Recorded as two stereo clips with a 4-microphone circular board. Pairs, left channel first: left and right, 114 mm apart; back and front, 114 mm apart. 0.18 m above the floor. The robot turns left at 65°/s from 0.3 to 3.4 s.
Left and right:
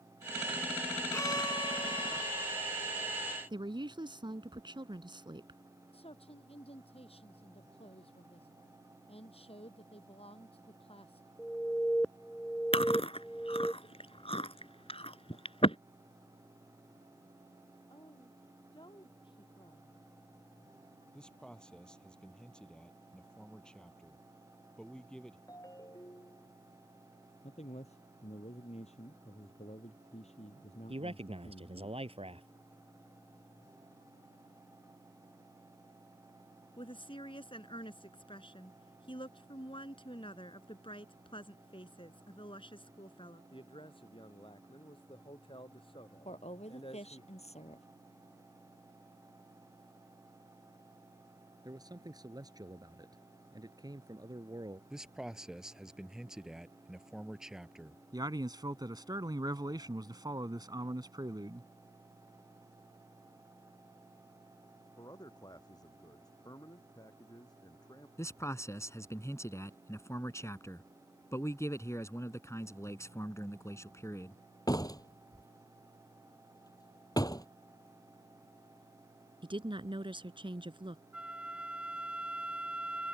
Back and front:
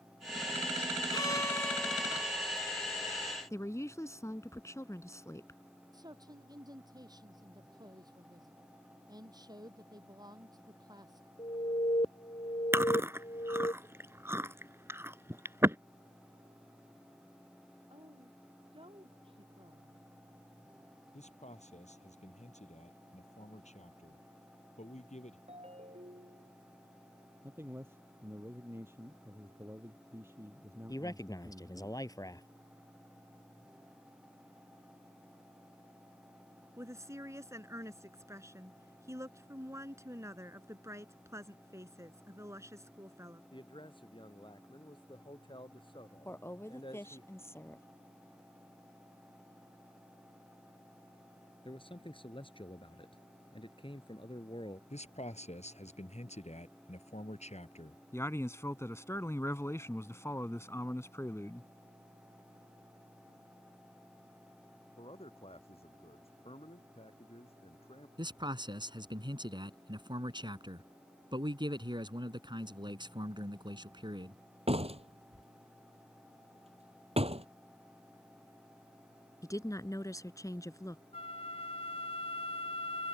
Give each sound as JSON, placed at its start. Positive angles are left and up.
{"t": 1.1, "sound": "a violin", "azimuth_deg": 145}
{"t": 3.5, "sound": "a woman speaking", "azimuth_deg": -125}
{"t": 5.9, "sound": "a man speaking", "azimuth_deg": 55}
{"t": 11.4, "sound": "an alarm", "azimuth_deg": 165}
{"t": 12.7, "sound": "chewing", "azimuth_deg": 65}
{"t": 17.9, "sound": "a woman speaking", "azimuth_deg": 40}
{"t": 21.1, "sound": "a man speaking", "azimuth_deg": 175}
{"t": 25.5, "sound": "a ringtone", "azimuth_deg": 30}
{"t": 27.4, "sound": "a man speaking", "azimuth_deg": 70}
{"t": 30.9, "sound": "a man speaking", "azimuth_deg": -120}
{"t": 36.8, "sound": "a woman speaking", "azimuth_deg": 60}
{"t": 43.5, "sound": "a man speaking", "azimuth_deg": 135}
{"t": 46.2, "sound": "a woman speaking", "azimuth_deg": 110}
{"t": 51.6, "sound": "a man speaking", "azimuth_deg": -145}
{"t": 54.9, "sound": "a man speaking", "azimuth_deg": -175}
{"t": 58.1, "sound": "a man speaking", "azimuth_deg": -125}
{"t": 65.0, "sound": "a man speaking", "azimuth_deg": 145}
{"t": 68.2, "sound": "a man speaking", "azimuth_deg": 30}
{"t": 74.7, "sound": "a door slam", "azimuth_deg": 30}
{"t": 79.4, "sound": "a woman speaking", "azimuth_deg": -125}
{"t": 81.1, "sound": "a flute", "azimuth_deg": -170}